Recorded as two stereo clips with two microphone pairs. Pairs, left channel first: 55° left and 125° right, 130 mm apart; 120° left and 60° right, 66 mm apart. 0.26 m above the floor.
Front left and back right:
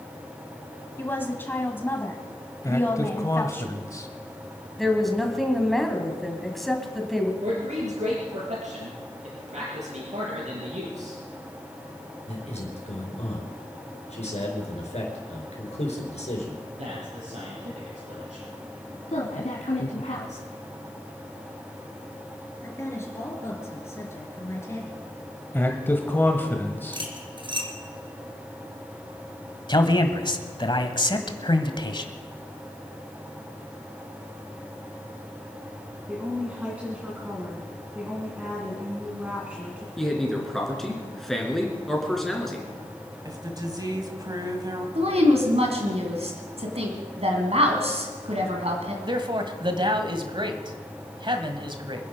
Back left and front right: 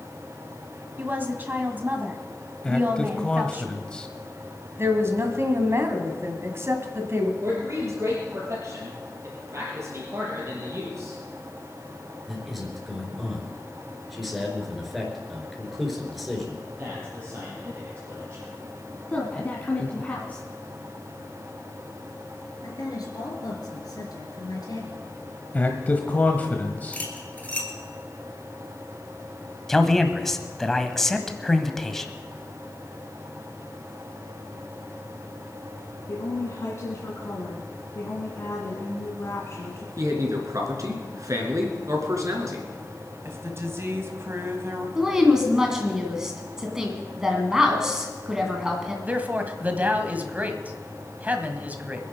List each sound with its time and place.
1.0 s a woman speaking: 15° right, 1.3 m
2.6 s a man speaking: 60° left, 1.2 m
4.8 s a woman speaking: 35° right, 2 m
7.4 s a man speaking: 105° right, 6 m
12.3 s a man speaking: 30° left, 4.5 m
16.8 s a man speaking: 115° right, 6.5 m
19.1 s a woman speaking: 55° left, 2 m
22.6 s a woman speaking: 125° left, 4.5 m
25.5 s a man speaking: 110° left, 1.2 m
26.9 s cutlery clinking: 175° right, 2.5 m
29.7 s a man speaking: 40° left, 1.3 m
36.1 s a woman speaking: 160° left, 2.5 m
40.0 s a man speaking: 30° right, 3.5 m
43.2 s a woman speaking: 80° right, 1.8 m
45.0 s a woman speaking: 140° right, 2 m
49.0 s a man speaking: 110° right, 1.5 m